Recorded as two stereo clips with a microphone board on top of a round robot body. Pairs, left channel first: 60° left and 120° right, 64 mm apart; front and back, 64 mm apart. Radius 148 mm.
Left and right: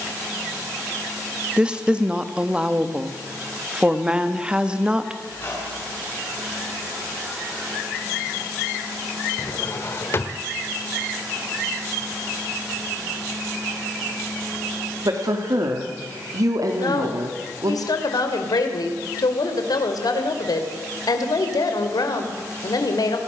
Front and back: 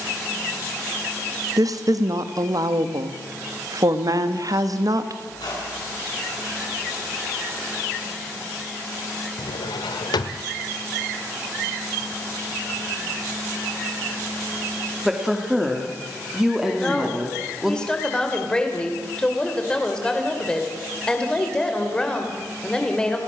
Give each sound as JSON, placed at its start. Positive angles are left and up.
{"t": 1.6, "sound": "a woman speaking", "azimuth_deg": 165, "distance_m": 1.8}
{"t": 5.3, "sound": "a squeak", "azimuth_deg": 5, "distance_m": 7.5}
{"t": 9.4, "sound": "a drawer", "azimuth_deg": 5, "distance_m": 1.0}
{"t": 15.1, "sound": "a woman speaking", "azimuth_deg": -95, "distance_m": 2.5}
{"t": 16.8, "sound": "a woman speaking", "azimuth_deg": 80, "distance_m": 3.0}